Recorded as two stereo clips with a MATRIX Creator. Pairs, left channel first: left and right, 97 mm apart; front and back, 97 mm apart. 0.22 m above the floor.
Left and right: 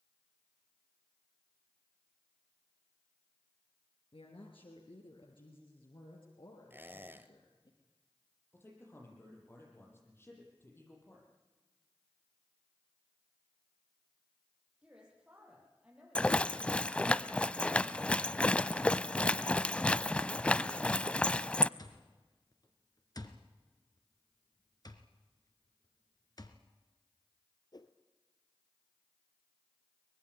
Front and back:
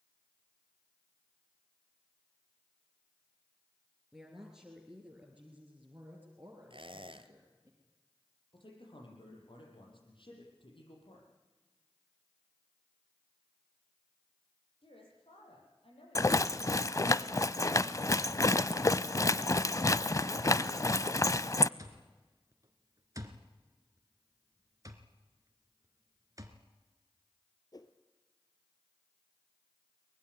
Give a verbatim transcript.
We are not sure either of Jesus' words or of his character. I'll take the hummingbird apart at once and ship it to Eagle Park. Dearest Clara, I know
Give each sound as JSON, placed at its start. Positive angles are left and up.
{"t": 4.1, "sound": "a woman speaking", "azimuth_deg": 95, "distance_m": 3.5}
{"t": 6.7, "sound": "a squeak", "azimuth_deg": -155, "distance_m": 1.4}
{"t": 8.5, "sound": "a man speaking", "azimuth_deg": 25, "distance_m": 8.0}
{"t": 14.8, "sound": "a woman speaking", "azimuth_deg": -10, "distance_m": 9.0}
{"t": 16.1, "sound": "a rattle", "azimuth_deg": 20, "distance_m": 0.5}
{"t": 21.8, "sound": "an alarm clock", "azimuth_deg": 130, "distance_m": 2.0}
{"t": 27.7, "sound": "a whoosh", "azimuth_deg": 45, "distance_m": 1.7}